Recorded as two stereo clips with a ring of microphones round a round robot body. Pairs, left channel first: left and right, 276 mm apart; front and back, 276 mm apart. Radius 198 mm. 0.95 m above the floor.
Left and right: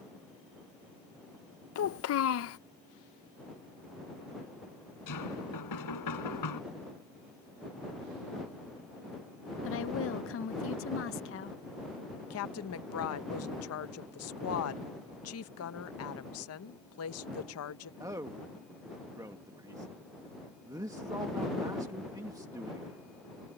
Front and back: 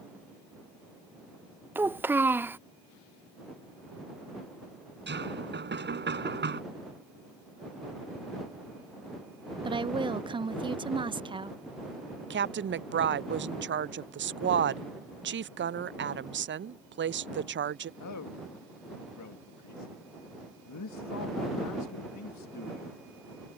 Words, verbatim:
Papa. But I will come with you to Moscow. Captain McBride was in charge of the squad. Chief Gunner Adamson placed the charge at... Oh, road race. This is all what Master Thief's doing.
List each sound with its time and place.
1.8 s a child speaking: 100° left
5.1 s knocking: 130° left
9.7 s a woman speaking: 110° left
12.3 s a woman speaking: 125° left
18.0 s a man speaking: 10° right